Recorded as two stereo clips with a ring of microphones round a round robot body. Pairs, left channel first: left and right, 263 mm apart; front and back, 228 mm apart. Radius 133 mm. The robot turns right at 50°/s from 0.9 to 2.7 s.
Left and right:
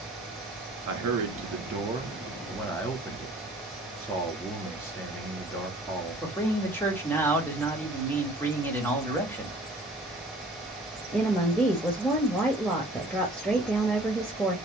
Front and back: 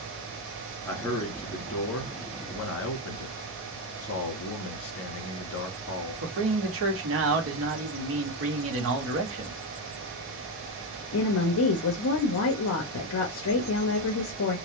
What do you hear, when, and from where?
0.8 s a man speaking: 80° right, 1.8 m; by 6.2 s 10° left, 1.8 m
6.2 s a man speaking: 170° left, 1.7 m
11.1 s a woman speaking: 5° left, 1.0 m